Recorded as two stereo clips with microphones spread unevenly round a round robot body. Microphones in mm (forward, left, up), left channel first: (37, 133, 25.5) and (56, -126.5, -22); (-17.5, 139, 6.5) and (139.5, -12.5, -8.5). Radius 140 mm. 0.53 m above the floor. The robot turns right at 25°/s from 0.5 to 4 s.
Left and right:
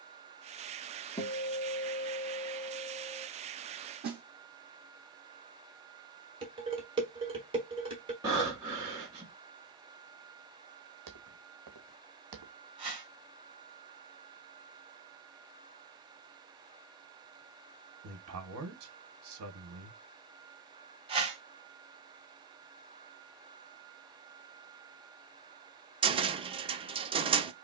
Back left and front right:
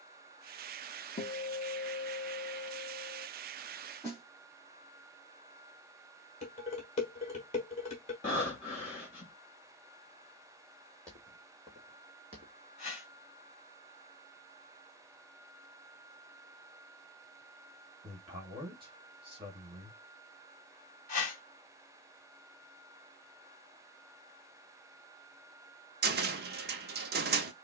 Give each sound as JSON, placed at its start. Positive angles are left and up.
{"t": 1.2, "sound": "a guitar", "azimuth_deg": 175, "distance_m": 0.7}
{"t": 4.0, "sound": "a snare drum", "azimuth_deg": -140, "distance_m": 2.0}
{"t": 6.4, "sound": "dishes clattering", "azimuth_deg": -155, "distance_m": 1.5}
{"t": 8.2, "sound": "breathing", "azimuth_deg": -160, "distance_m": 3.0}
{"t": 11.1, "sound": "footsteps", "azimuth_deg": -125, "distance_m": 1.7}
{"t": 12.8, "sound": "a whoosh", "azimuth_deg": -160, "distance_m": 3.0}
{"t": 18.0, "sound": "a man speaking", "azimuth_deg": -115, "distance_m": 1.8}
{"t": 21.1, "sound": "a whoosh", "azimuth_deg": -160, "distance_m": 1.0}
{"t": 26.0, "sound": "a cupboard door", "azimuth_deg": -30, "distance_m": 0.8}